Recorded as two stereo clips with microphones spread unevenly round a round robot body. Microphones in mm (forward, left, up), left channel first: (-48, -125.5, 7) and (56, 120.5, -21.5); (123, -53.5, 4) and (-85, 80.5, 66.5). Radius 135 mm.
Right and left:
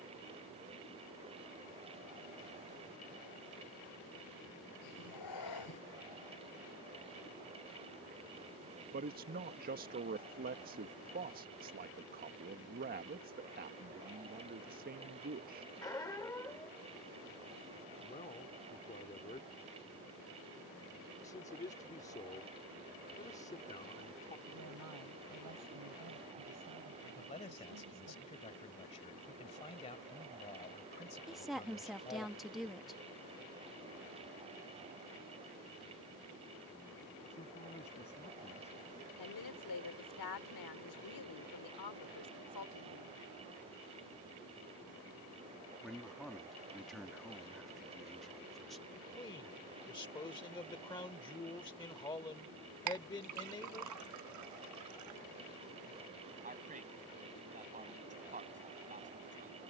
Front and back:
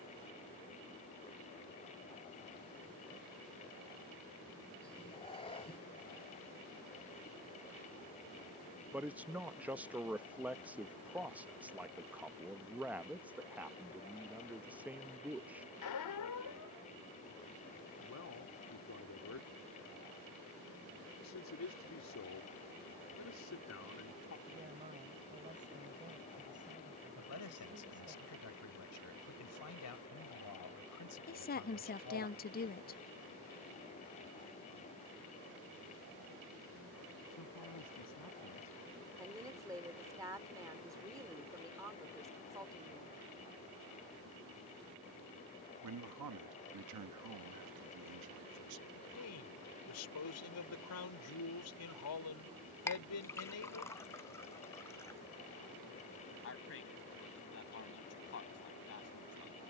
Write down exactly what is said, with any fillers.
But it's not just a reflexive process like a couple of rabbits that happen to meet under the same bush. Well, replied Edward, since it is to be so, let us sit down and talk. Keeping in mind how much we may both be decided by the reticence of this introductory lecture, if we can find out any law or principle. He sat himself down to do it. So far as this happens. Ten minutes later, the stabbed man was reeling from the officer's consulting room. When Muhammad returned home after the usual visit. Hey, disposing of the crown jewels in Holland had been enabled. Our trade with that Arlington Park National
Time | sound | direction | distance
4.8 | a cat meowing | 105° right | ?
8.9 | a man speaking | 45° left | ?
15.8 | a squeak | 35° right | ?
18.0 | a man speaking | 45° right | ?
24.5 | a woman speaking | 85° left | ?
27.2 | a man speaking | 45° right | ?
31.3 | a woman speaking | 15° right | ?
37.3 | a man speaking | 45° right | ?
39.2 | a woman speaking | 130° right | ?
45.8 | a man speaking | 155° left | ?
49.0 | a man speaking | 40° right | ?
52.9 | a clink | 45° left | ?
56.4 | a man speaking | 5° left | ?